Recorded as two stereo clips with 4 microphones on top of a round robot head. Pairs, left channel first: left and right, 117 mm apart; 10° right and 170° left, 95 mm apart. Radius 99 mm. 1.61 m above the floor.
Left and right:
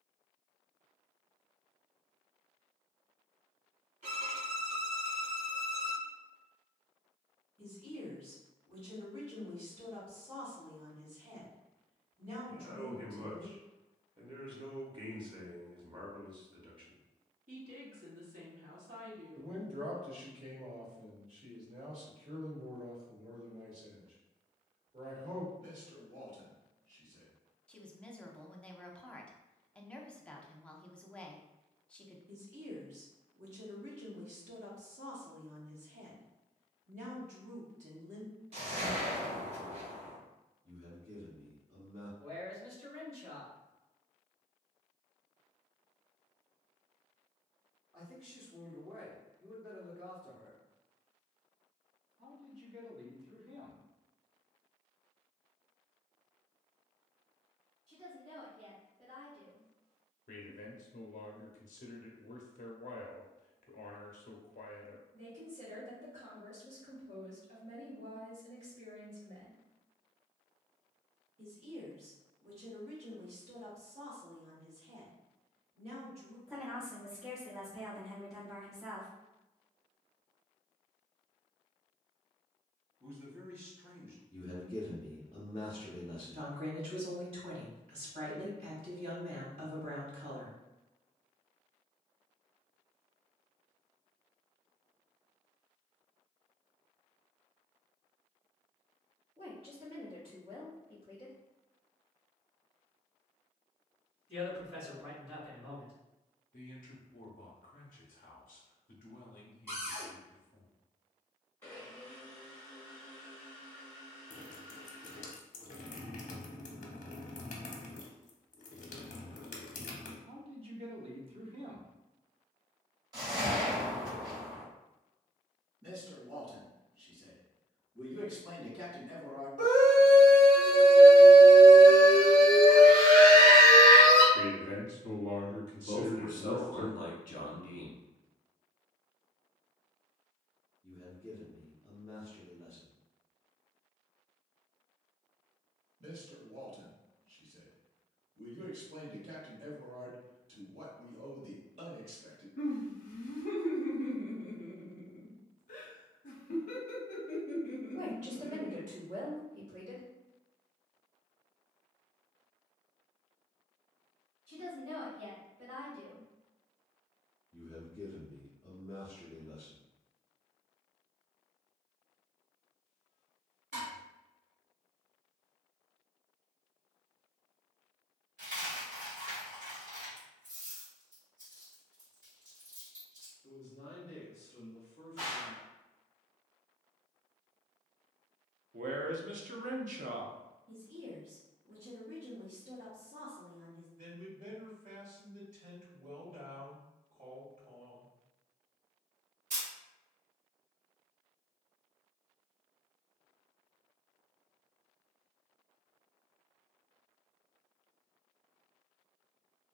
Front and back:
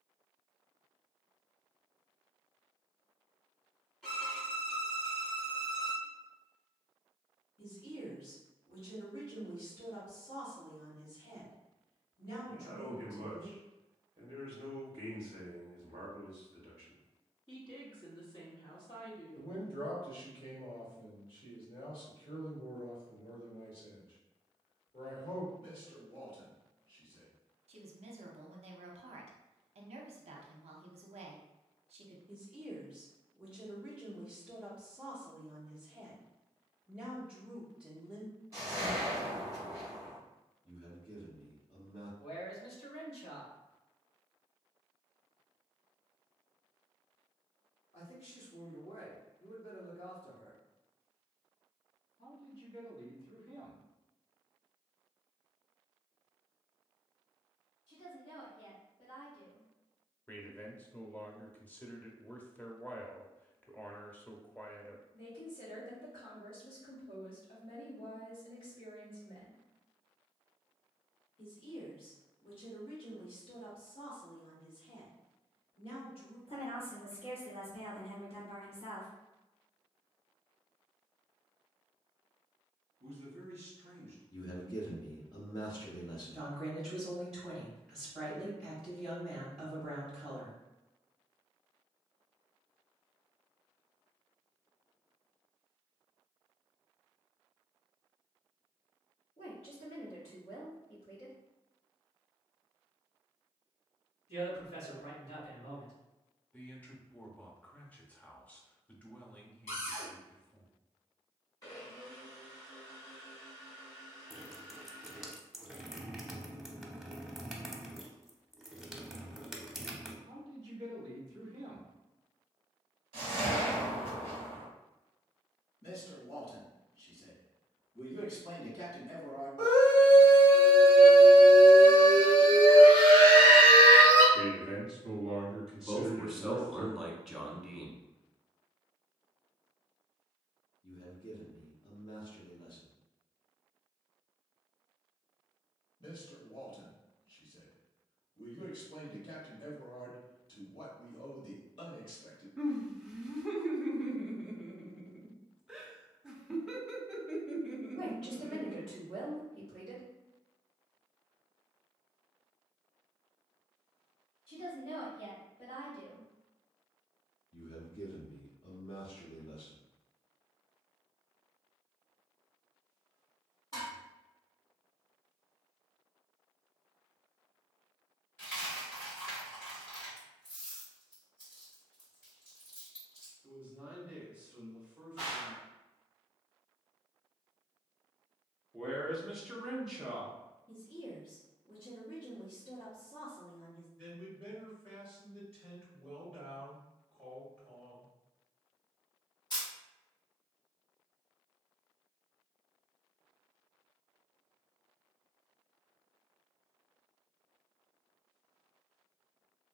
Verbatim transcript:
His ears, which had originally stood up saucily on his head, now I owe him much, and there is no gainsaying his marvelous deduction. He digs in the same house I do. The wind dropped as she came off, and she is now securely moored off the northern ice edge. Where I hope... Mister Walton, she said. She was miserable when they were apart, and nervous about him while he was away. She could... His ears, which had originally stood up saucily on his head, now drooped and limp. You have given me a map. Where is Mister Renshaw? I think she's swooned away. You had better look after her. How did you get a lead through him? She doesn't know it yet, but I do. Great events no longer considered it worth their while to honor so quiet a... They considered that the Congress was composed of many wise and experienced men. His ears, which had originally stood up saucily on his head, now drooped. Clement Austin was scarcely less pale than Henry Dunbar himself. It was a very strange... You have given me a masterly lesson. John Greenwich was only twenty, a sprightly, active young man of a brown color. Wait, just a minute or two, Will, he pleaded. The other professor brightened up in a moment. They entered poor Bob Cratchit's house, the dwelling he had before. How did you get a lead through him? Mister Walton, she said, will you explain to Captain Everard... Great events no longer considered... Both were so unlike John Dean. You have given me a masterly lesson. Mister Walton, she said, will you explain to Captain Everard to what we owe the unexpected... Wait, just a minute or two, Will, he pleaded. She doesn't know it yet, but I do. You have given me a masterly lesson. It was nine days from the first time. Where is Mister Renshaw? His ears, which had originally stood up saucily on his... Then we'd better fasten the tent well down, called Tom.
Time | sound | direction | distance
4.0 | a violin | 90° right | 1.9 m
7.6 | a woman speaking | 30° right | 1.9 m
12.4 | a man speaking | 140° right | 1.0 m
17.5 | a woman speaking | 65° right | 0.9 m
19.4 | a man speaking | 50° right | 2.0 m
25.6 | a man speaking | 60° right | 1.0 m
27.7 | a woman speaking | 170° left | 0.6 m
32.3 | a woman speaking | 105° right | 0.9 m
38.5 | a whoosh | 115° right | 0.8 m
40.6 | a man speaking | 65° right | 2.0 m
42.2 | a man speaking | 25° right | 1.3 m
47.9 | a man speaking | 5° right | 1.2 m
52.2 | a man speaking | 40° right | 1.7 m
57.9 | a woman speaking | 35° right | 1.8 m
60.3 | a man speaking | 65° left | 0.7 m
65.1 | a woman speaking | 50° right | 1.2 m
71.4 | a woman speaking | 50° right | 1.2 m
76.5 | a woman speaking | straight ahead | 1.1 m
83.0 | a man speaking | 160° right | 1.0 m
84.3 | a man speaking | 30° left | 0.6 m
86.3 | a woman speaking | 95° right | 1.6 m
99.4 | a woman speaking | 35° right | 0.9 m
104.3 | a man speaking | 30° right | 1.9 m
106.5 | a man speaking | 65° left | 0.6 m
109.7 | a cupboard door | 15° right | 0.7 m
111.6 | a blender | 20° left | 0.9 m
114.3 | dripping | 85° left | 0.7 m
120.3 | a man speaking | 125° right | 0.8 m
123.1 | a whoosh | 145° right | 1.3 m
125.8 | a man speaking | 25° right | 1.8 m
129.6 | a scream | 65° right | 1.4 m
134.3 | a man speaking | 105° right | 1.5 m
135.9 | a man speaking | 80° left | 0.9 m
140.8 | a man speaking | 15° left | 0.6 m
146.0 | a man speaking | 55° right | 1.2 m
152.6 | laughter | 90° left | 0.7 m
157.9 | a woman speaking | 90° right | 1.4 m
164.5 | a woman speaking | 40° right | 1.8 m
167.5 | a man speaking | 15° left | 0.6 m
173.7 | dishes clattering | 70° right | 1.2 m
178.4 | a dropped coin | 80° right | 1.8 m
183.4 | a man speaking | 100° left | 0.7 m
185.2 | a gunshot | 90° right | 1.1 m
188.7 | a man speaking | 100° right | 0.6 m
190.7 | a woman speaking | 70° right | 1.0 m
194.0 | a man speaking | 80° right | 1.8 m
199.5 | a camera shutter | 60° right | 1.0 m